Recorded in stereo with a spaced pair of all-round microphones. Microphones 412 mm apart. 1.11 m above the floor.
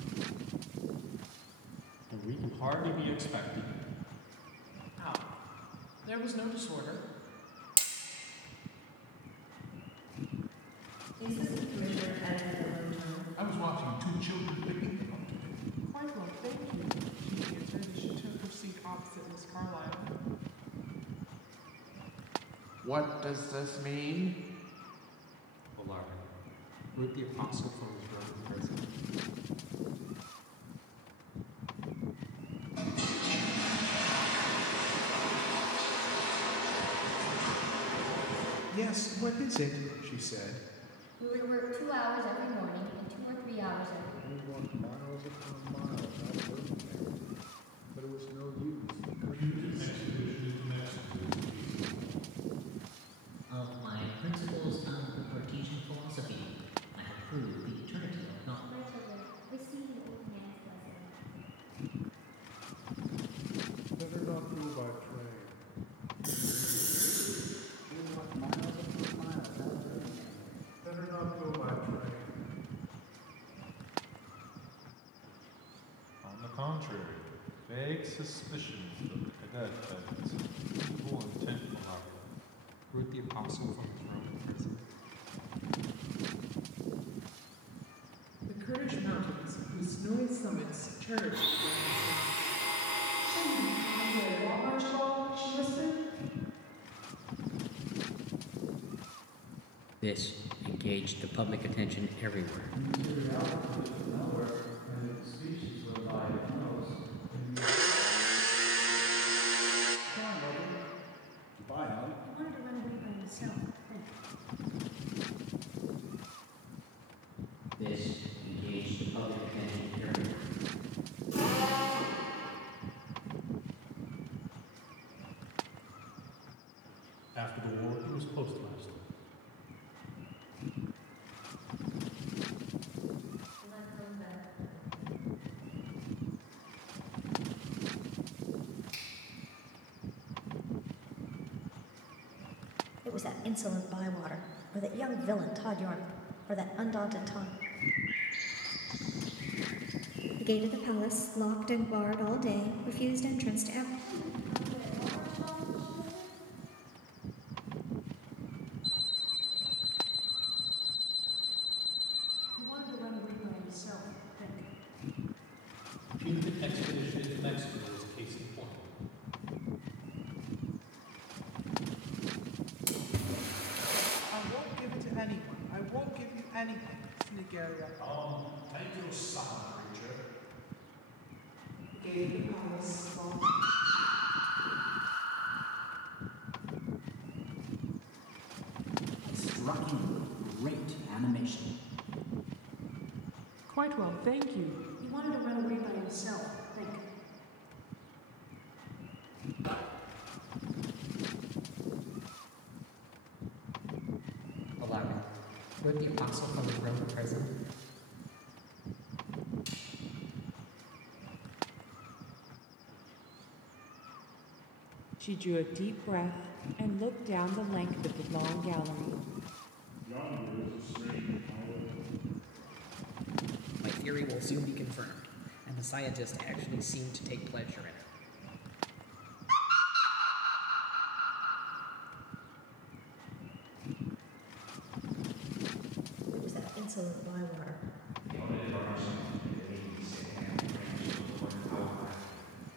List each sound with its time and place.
2.1 s a man speaking: 60° left (ahead or behind), 1.1 m
5.0 s a woman speaking: 80° left, 1.3 m
7.8 s hammering: 15° right (ahead or behind), 0.7 m
11.2 s a woman speaking: 10° left (ahead or behind), 4.5 m
13.4 s a man speaking: 70° left (ahead or behind), 1.3 m
15.9 s a woman speaking: 65° right (ahead or behind), 1.4 m
22.8 s a woman speaking: 5° right (ahead or behind), 1.2 m
25.8 s a man speaking: 55° left (ahead or behind), 1.2 m
32.8 s a toilet flushing: 80° left, 1.9 m
38.7 s a man speaking: 15° left (ahead or behind), 1.2 m
41.2 s a woman speaking: 70° right (ahead or behind), 1.7 m
44.2 s a man speaking: 20° left (ahead or behind), 1.2 m
49.2 s a man speaking: 60° right (ahead or behind), 3.5 m
53.5 s a man speaking: 40° right (ahead or behind), 1.5 m
58.7 s a woman speaking: 40° right (ahead or behind), 1.3 m
64.0 s a man speaking: 20° left (ahead or behind), 0.9 m
66.2 s a zipper: 25° left (ahead or behind), 1.6 m
67.9 s a man speaking: 75° left (ahead or behind), 2.5 m
70.8 s a man speaking: 80° left, 3.5 m
76.2 s a man speaking: 10° right (ahead or behind), 1.1 m
81.7 s a man speaking: 65° left (ahead or behind), 0.9 m
88.5 s a woman speaking: 25° left (ahead or behind), 2 m
91.3 s a blender: 45° right (ahead or behind), 1.5 m
93.2 s a woman speaking: 65° left (ahead or behind), 3 m
100.0 s a man speaking: 25° left (ahead or behind), 0.6 m
102.6 s a man speaking: 65° left (ahead or behind), 4 m
107.6 s a blender: 30° right (ahead or behind), 0.5 m
110.1 s a man speaking: 30° left (ahead or behind), 2 m
112.2 s a woman speaking: 25° right (ahead or behind), 1.1 m
117.8 s a man speaking: 75° left (ahead or behind), 3 m
121.3 s a drill: 15° left (ahead or behind), 3 m
127.3 s a man speaking: 75° left (ahead or behind), 1.4 m
133.6 s a woman speaking: 5° right (ahead or behind), 4 m
138.9 s a finger snap: 80° left, 2.5 m
143.1 s a woman speaking: centre (ahead or behind), 1.1 m
147.6 s a bird: 70° left (ahead or behind), 1.6 m
150.4 s a woman speaking: 25° left (ahead or behind), 0.7 m
154.0 s a woman speaking: 75° left (ahead or behind), 2.5 m
158.8 s an alarm clock: 30° right (ahead or behind), 0.6 m
162.6 s a woman speaking: 55° left (ahead or behind), 2 m
166.1 s a man speaking: 15° left (ahead or behind), 2.5 m
172.9 s a splash: 25° right (ahead or behind), 0.9 m
174.3 s a woman speaking: 70° left (ahead or behind), 0.9 m
178.0 s a man speaking: 10° left (ahead or behind), 5 m
181.9 s a woman speaking: 75° left (ahead or behind), 3.5 m
183.4 s a scream: 15° right (ahead or behind), 5 m
189.2 s a man speaking: 60° left (ahead or behind), 1.6 m
193.7 s a woman speaking: 60° right (ahead or behind), 0.5 m
195.0 s a woman speaking: 40° right (ahead or behind), 2.5 m
199.6 s knocking: 40° right (ahead or behind), 0.7 m
204.8 s a man speaking: 75° left (ahead or behind), 1.3 m
209.7 s a snare drum: 70° left (ahead or behind), 3 m
215.2 s a woman speaking: 20° left (ahead or behind), 0.5 m
220.1 s a man speaking: 20° right (ahead or behind), 2.5 m
223.8 s a man speaking: 25° left (ahead or behind), 0.6 m
229.5 s a scream: 25° right (ahead or behind), 1.1 m
236.3 s a woman speaking: 25° right (ahead or behind), 0.9 m
238.2 s a man speaking: 85° left, 4 m